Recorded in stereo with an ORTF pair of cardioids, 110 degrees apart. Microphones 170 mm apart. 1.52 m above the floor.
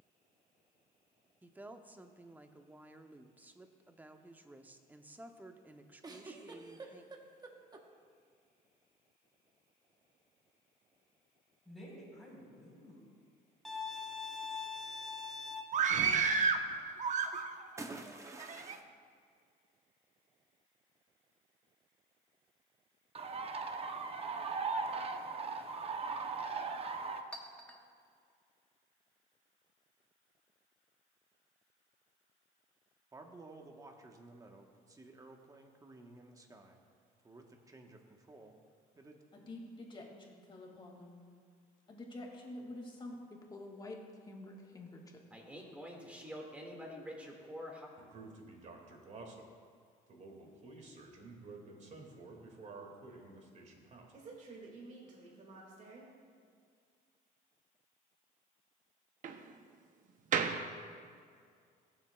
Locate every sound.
1.4 s a woman speaking: 10° right, 0.7 m
6.0 s a giggle: 25° right, 1.1 m
11.7 s a woman speaking: straight ahead, 4.5 m
13.7 s a violin: straight ahead, 0.8 m
15.7 s a scream: 45° right, 1.0 m
17.8 s a splash: 20° right, 0.7 m
23.1 s a bird: 35° right, 0.8 m
27.3 s a clink: 5° left, 1.3 m
33.1 s a man speaking: 20° right, 1.2 m
39.3 s a woman speaking: 30° left, 2.5 m
43.3 s a woman speaking: 20° left, 1.5 m
45.3 s a man speaking: 10° right, 2 m
48.0 s a man speaking: 45° right, 2 m
54.1 s a woman speaking: 50° right, 2 m
59.2 s a door slam: 55° right, 0.8 m